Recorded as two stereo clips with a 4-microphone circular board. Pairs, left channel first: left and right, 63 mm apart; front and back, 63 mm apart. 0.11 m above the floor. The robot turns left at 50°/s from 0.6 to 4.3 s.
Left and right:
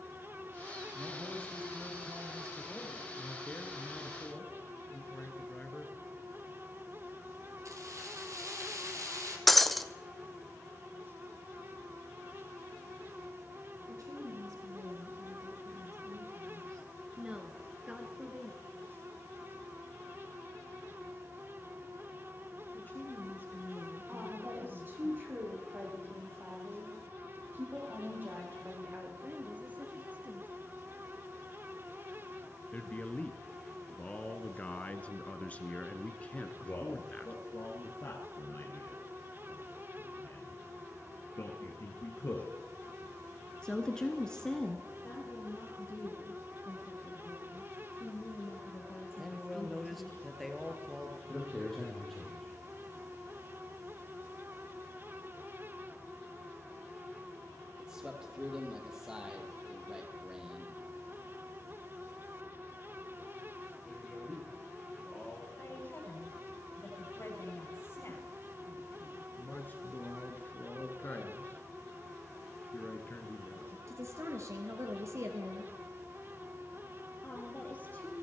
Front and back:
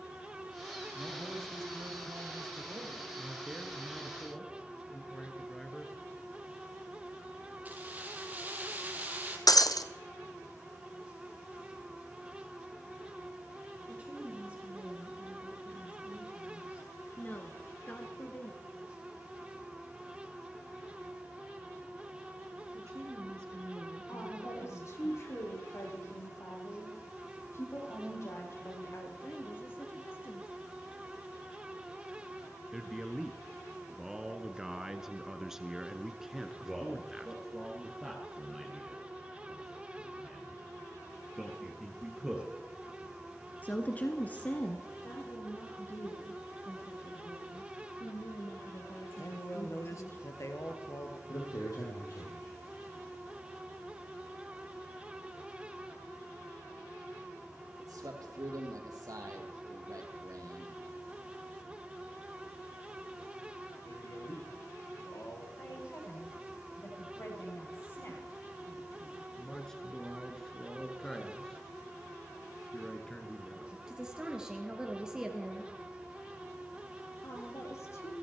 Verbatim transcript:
Now, how is this blood clot have to go? Not there and now to pull up and or have the driver. The train must have been on the platform at any time. No, God forbid. The train must remain on the Ah, that platform is too true, cried the king sadly. People only judge by the outer. This is such a pity. There'd be a leak with all the guides and others here, and we can't afford Well, that. what's wrong with that for an idea? Asked the commander. Don't you think we could? So the journal said. That will not do, interrupted Harry, who knew enough of the birds in the Manuel stable to be noticed that they all crawled for the stairs and were changed. It swept through them like a scythe through ripe grain. There'd be a leak with all. Pray heaven that the thread may not snap, cried the king. Much obliged for all your kindness. Here I turn thee now. It is astonishing how little we see of him. Ah, that is too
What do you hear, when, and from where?
0.9 s a man speaking: 115° right, 6 m; by 3.1 s 140° left, 6 m
3.2 s a man speaking: 130° left, 1.5 m; by 6.0 s 75° left, 1.5 m
7.7 s keys jangling: 120° right, 2.5 m
9.5 s breaking glass: 5° left, 0.8 m
13.9 s a woman speaking: 110° right, 4.5 m
17.2 s a woman speaking: 35° right, 1.5 m
22.7 s a woman speaking: 140° left, 2.5 m
24.1 s a woman speaking: 35° right, 6 m
29.2 s a woman speaking: 35° right, 1.7 m
32.7 s a man speaking: 110° left, 1.1 m
36.6 s a man speaking: 95° left, 1.9 m
43.6 s a woman speaking: 25° left, 1.1 m
45.0 s a woman speaking: 45° left, 4 m
49.2 s a man speaking: straight ahead, 2.5 m
51.3 s a man speaking: 5° left, 3 m
57.8 s a man speaking: 165° right, 3.5 m
63.9 s a man speaking: 20° right, 8 m
65.6 s a woman speaking: 45° left, 8.5 m
69.4 s a man speaking: 70° left, 1.7 m
73.9 s a woman speaking: 105° right, 1.7 m
77.2 s a woman speaking: 30° left, 3 m